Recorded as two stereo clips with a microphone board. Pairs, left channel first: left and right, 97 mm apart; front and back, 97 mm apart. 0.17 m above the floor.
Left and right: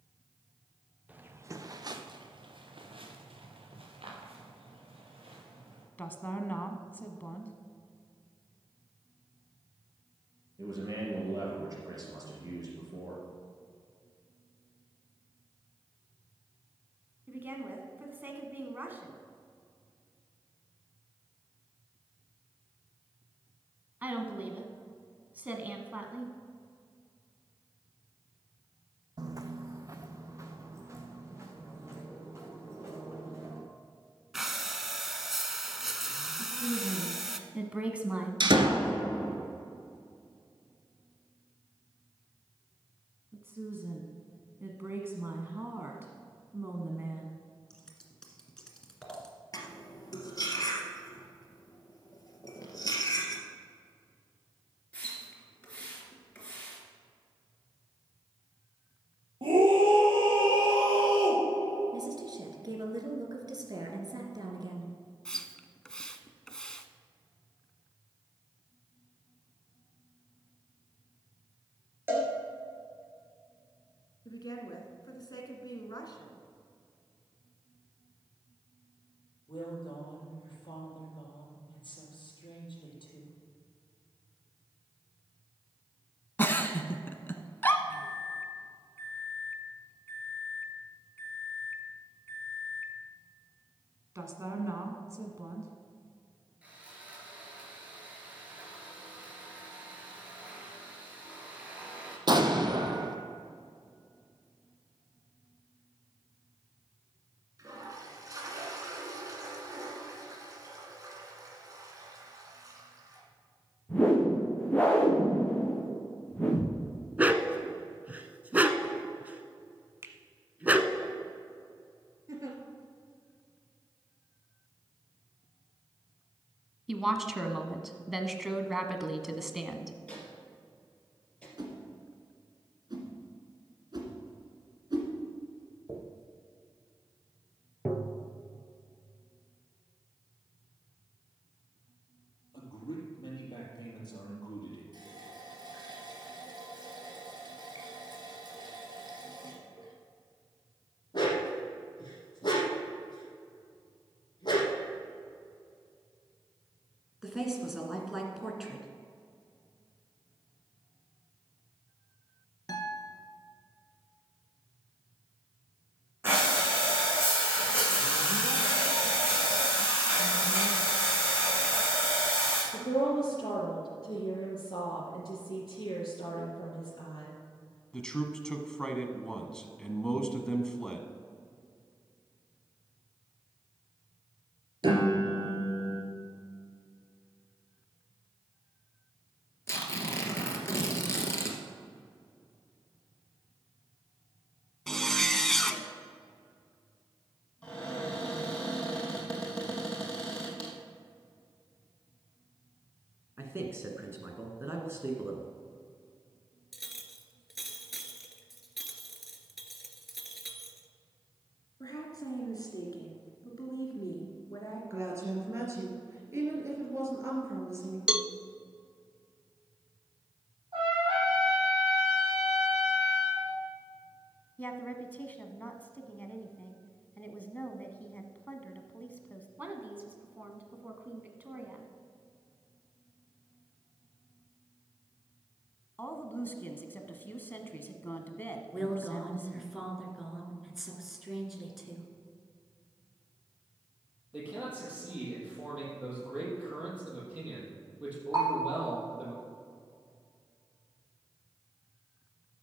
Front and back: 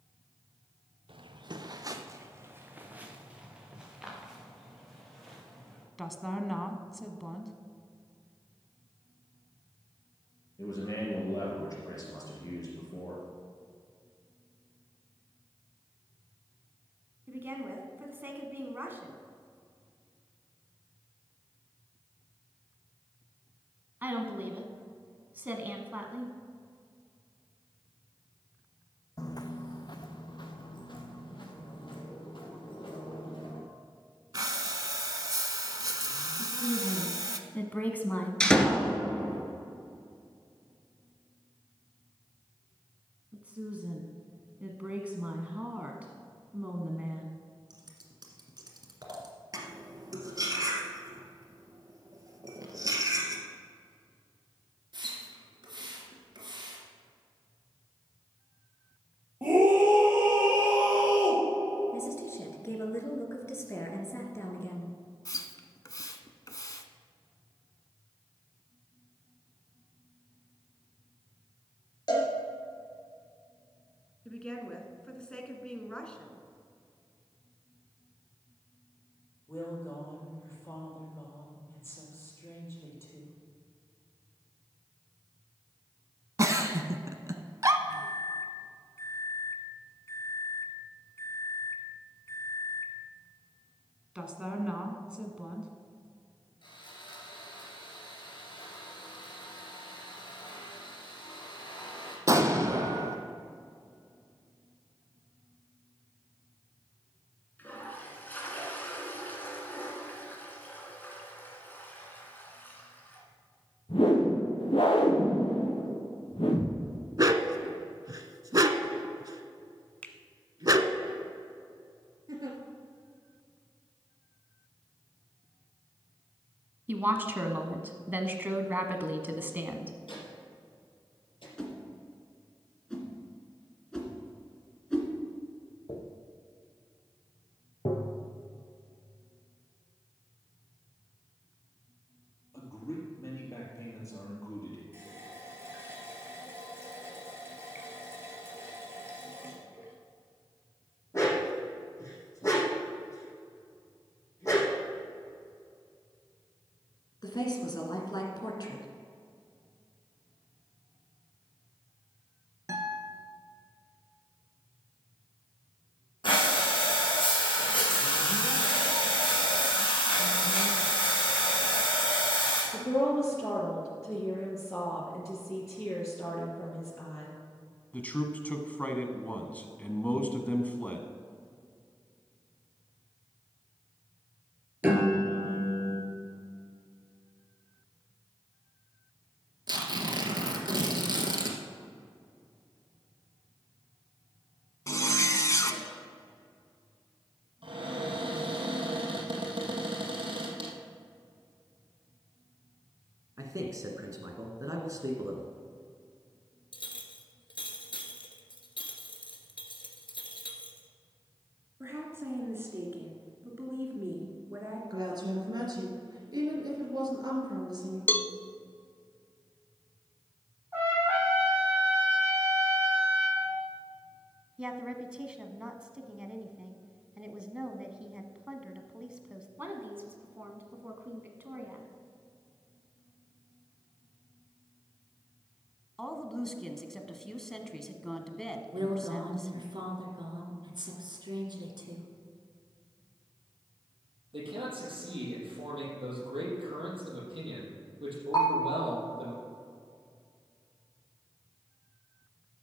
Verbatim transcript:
Taslar not said Blunt. It was a manual lever which Prince must have used before. To begin with, for the sake of being Russian. I don't believe it, said Anne flatly. It breaks my... But Susan, it breaks my heart, moaned the man. Missus Touchette gave a little look of despair and sat down again. To begin with, for the sake of being Russian. Will gone, your father gone, and so strangely too. Dost thou not, said Blunt. He watched her a moment, then strode rapidly to the stand. A great many back payments are included in it. The face was a lifelike portrait. The girl was startled to hear him sob and to see tears starting from his eye. The troops took fright at once, and most of them fled. I think, said Prince Michael, that I will sleep a little. Perhaps I am mistaken, but believe me, when I... Glad to have met you, even if it wasn't unpromising. He had the reputation of not sticking at anything, and it was known that he had plundered a police post. One of these was performed before Queen Victoria. All the Blueskins, except a few sentries, had gone to bed. Will gone, her father gone, and so strangely too. They cannot succeed in forming those great currents of opinion which overwhelm the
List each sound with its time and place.
1.1 s footsteps: 165° right, 1.3 m; by 5.8 s 90° right, 5 m
6.0 s a woman speaking: 85° left, 1.0 m
10.6 s a man speaking: 45° right, 4.5 m
17.3 s a woman speaking: 135° right, 1.6 m
24.0 s a woman speaking: 135° right, 1.1 m
29.2 s footsteps: 45° right, 0.6 m; by 33.6 s 30° right, 4.5 m
34.3 s breathing: 175° right, 0.9 m
36.4 s a woman speaking: 40° right, 1.0 m
38.4 s a door slam: 80° right, 1.5 m
43.3 s a woman speaking: 120° right, 1.2 m
47.7 s scissors: 170° left, 1.9 m
49.5 s cutlery clinking: 135° left, 1.9 m
54.9 s a splash: 165° left, 3 m
59.4 s a scream: 110° right, 5 m
61.9 s a woman speaking: 55° right, 2 m
65.2 s a splash: 15° left, 0.8 m
72.1 s a cowbell: 25° right, 3 m
74.2 s a woman speaking: 75° left, 1.7 m
79.5 s a woman speaking: 60° left, 4.5 m
86.4 s a giggle: 145° left, 0.8 m
87.9 s a microwave: 35° left, 1.0 m
94.2 s a woman speaking: 110° right, 1.6 m
96.6 s sawing: 20° right, 3 m
102.3 s an explosion: 125° right, 1.1 m
107.6 s a toilet flushing: 60° right, 2 m
113.9 s a whoosh: 15° left, 2.5 m
117.2 s a dog barking: 155° right, 0.8 m
120.0 s a finger snap: 60° right, 1.0 m
122.3 s a giggle: 140° right, 2 m
126.9 s a woman speaking: 170° right, 1.0 m
130.1 s a microwave: 10° left, 4 m
131.6 s a whoosh: 80° right, 2.5 m
135.9 s a dropped coin: 35° right, 2.5 m
137.8 s tapping: straight ahead, 1.5 m
142.5 s a man speaking: 55° left, 4 m
144.9 s a running tap: 120° right, 2.5 m
151.1 s a dog barking: 55° left, 3.5 m
157.2 s a woman speaking: 5° right, 2 m
162.7 s a guitar: 130° left, 1.9 m
166.2 s breathing: 25° right, 4 m
172.7 s a woman speaking: 55° left, 3.5 m
177.9 s a man speaking: 25° left, 1.2 m
184.8 s a piano: 110° right, 4 m
189.7 s tearing paper: 150° left, 2 m
194.9 s a zipper: 5° left, 0.7 m
197.6 s a cupboard door: 170° left, 2.5 m
203.4 s a man speaking: 140° right, 1.5 m
206.7 s a clink: straight ahead, 1.4 m
211.8 s a woman speaking: 125° left, 2.5 m
214.9 s a woman speaking: 145° right, 3 m
218.1 s a cowbell: 30° right, 0.5 m
220.7 s a trumpet: 115° right, 5 m
224.6 s a woman speaking: 120° left, 1.0 m
229.6 s a woman speaking: 140° right, 1.5 m
236.0 s a woman speaking: 75° left, 1.1 m
238.7 s a woman speaking: 175° right, 2.5 m
244.3 s a man speaking: 165° right, 5 m
248.3 s a bell: 45° right, 4.5 m